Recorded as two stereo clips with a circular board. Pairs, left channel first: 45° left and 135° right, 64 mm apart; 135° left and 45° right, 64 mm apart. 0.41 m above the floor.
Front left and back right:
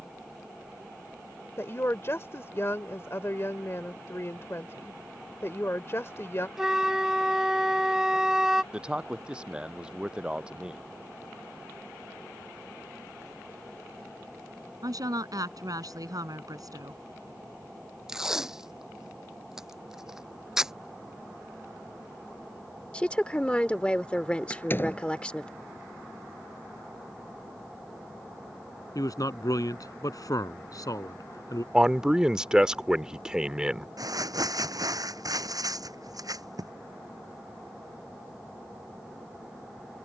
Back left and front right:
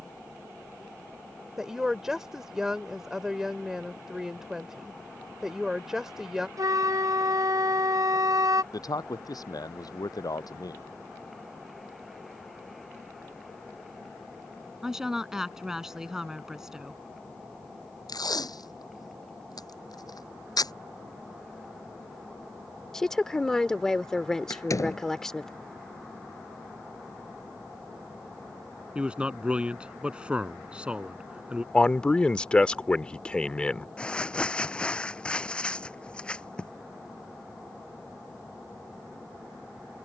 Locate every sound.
1.6 s a woman speaking: 35° left
6.6 s a flute: 55° right
8.7 s a man speaking: 150° left
14.8 s a woman speaking: 125° right
18.1 s tape being pulled: 140° left
22.9 s a woman speaking: 70° left
24.5 s a door slam: 100° left
28.9 s a man speaking: 30° left
31.7 s a man speaking: 175° left
34.0 s crumpling: 150° right